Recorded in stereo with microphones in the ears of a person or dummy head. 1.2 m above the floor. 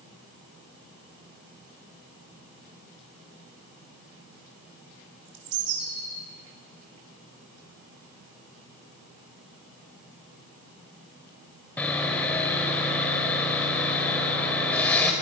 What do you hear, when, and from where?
5.2 s a bird: 50° right (ahead or behind), 4 m
11.8 s sawing: 5° left (ahead or behind), 3.5 m